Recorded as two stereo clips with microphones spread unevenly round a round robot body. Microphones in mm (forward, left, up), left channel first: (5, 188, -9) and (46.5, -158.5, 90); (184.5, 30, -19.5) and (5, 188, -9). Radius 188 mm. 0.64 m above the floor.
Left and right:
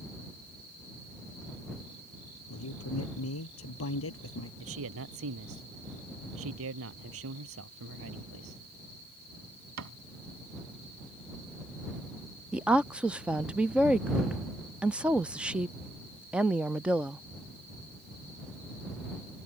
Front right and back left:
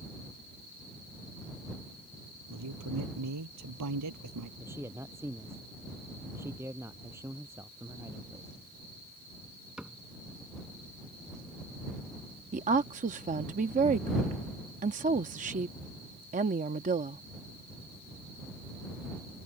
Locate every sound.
2.5 s a man speaking: 150° left
4.6 s a man speaking: 135° right
9.8 s a cupboard door: 135° right
12.5 s a woman speaking: 160° left